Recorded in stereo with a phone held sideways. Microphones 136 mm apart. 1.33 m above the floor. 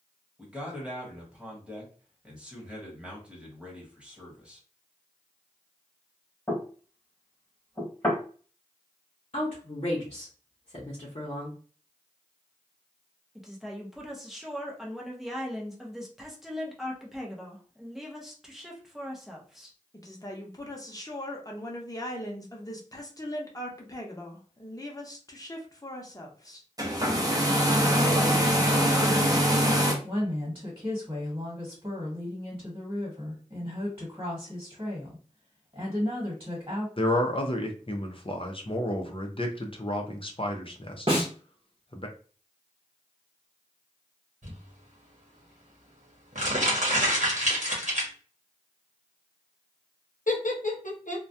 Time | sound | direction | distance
0.4 | a man speaking | 10° right (ahead or behind) | 1.1 m
6.5 | knocking | 15° left (ahead or behind) | 1.1 m
9.3 | a woman speaking | 50° left (ahead or behind) | 0.7 m
13.3 | a woman speaking | centre (ahead or behind) | 0.7 m
19.9 | a woman speaking | 25° left (ahead or behind) | 0.6 m
26.8 | a hair dryer | 25° right (ahead or behind) | 0.6 m
30.0 | a woman speaking | 30° right (ahead or behind) | 1.4 m
37.0 | a man speaking | 40° left (ahead or behind) | 0.6 m
41.1 | a snare drum | 45° right (ahead or behind) | 0.8 m
44.4 | crumpling | 60° right (ahead or behind) | 0.9 m
50.3 | laughter | 75° left (ahead or behind) | 0.8 m